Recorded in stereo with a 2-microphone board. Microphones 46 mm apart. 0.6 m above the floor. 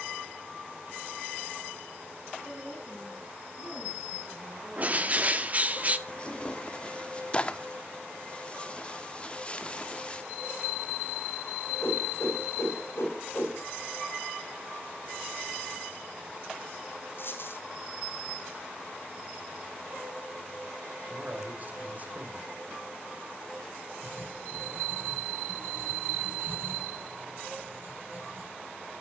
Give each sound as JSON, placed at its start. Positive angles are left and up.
{"t": 2.4, "sound": "a woman speaking", "side_deg": 10, "distance_m": 9.0}
{"t": 4.8, "sound": "a bird", "side_deg": -35, "distance_m": 1.0}
{"t": 6.1, "sound": "tearing paper", "side_deg": 25, "distance_m": 0.9}
{"t": 11.8, "sound": "a whoosh", "side_deg": 75, "distance_m": 4.0}
{"t": 17.2, "sound": "a dropped coin", "side_deg": 55, "distance_m": 2.5}
{"t": 21.1, "sound": "a man speaking", "side_deg": -40, "distance_m": 2.5}
{"t": 24.0, "sound": "writing", "side_deg": -55, "distance_m": 7.0}